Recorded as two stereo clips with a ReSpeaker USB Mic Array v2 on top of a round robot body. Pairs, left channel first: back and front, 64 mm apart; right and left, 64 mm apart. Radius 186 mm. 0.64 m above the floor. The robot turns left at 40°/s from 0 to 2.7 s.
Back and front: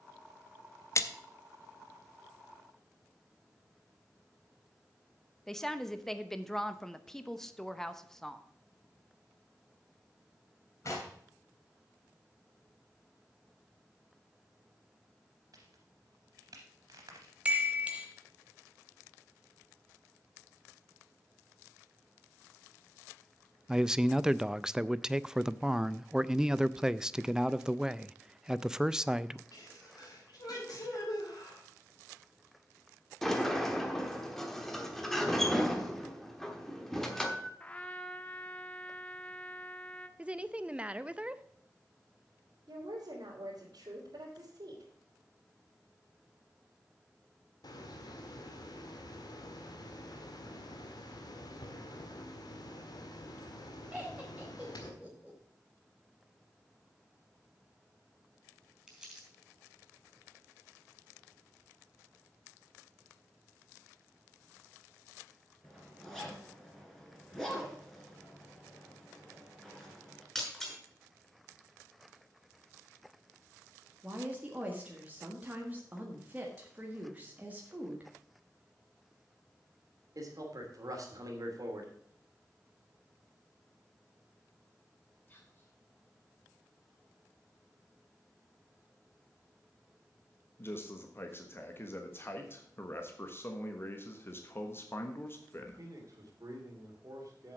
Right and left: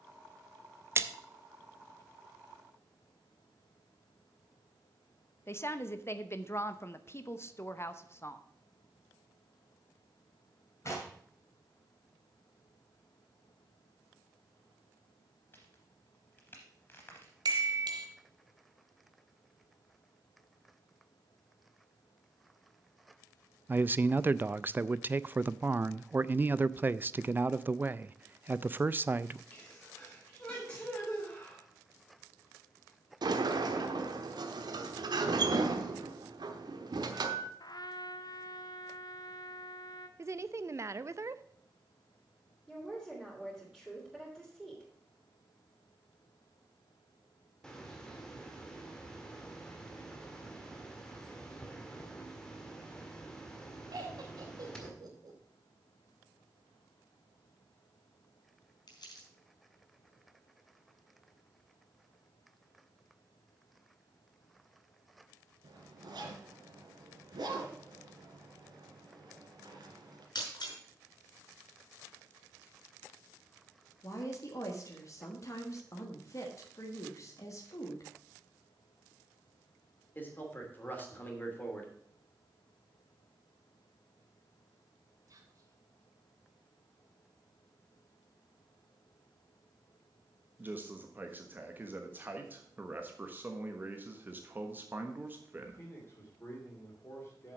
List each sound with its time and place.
0.9 s a splash: 140° left, 0.8 m; by 1.1 s 135° left, 0.8 m
5.5 s a woman speaking: 100° right, 1.1 m
10.8 s knocking: 135° right, 3 m
15.5 s a crack: 30° right, 0.6 m
17.4 s a chime: 75° left, 1.0 m
23.7 s a man speaking: 70° left, 0.6 m
29.5 s a sneeze: 165° right, 3.5 m
33.2 s a sliding door: 95° left, 1.1 m
37.6 s a trumpet: 105° right, 0.8 m
40.2 s a woman speaking: 65° left, 0.7 m
42.7 s a woman speaking: 5° left, 3.5 m
47.6 s a hiss: 170° right, 1.7 m
53.9 s laughter: 80° left, 2.5 m
58.9 s crumpling: 80° right, 4 m
65.6 s a zipper: 95° left, 2.5 m
70.3 s breaking glass: 95° right, 5.5 m
74.0 s a woman speaking: 60° right, 1.8 m
80.2 s a man speaking: 30° right, 3 m
85.3 s whispering: 125° left, 3.5 m
90.6 s a man speaking: 140° left, 1.6 m
95.6 s a man speaking: 40° right, 2.5 m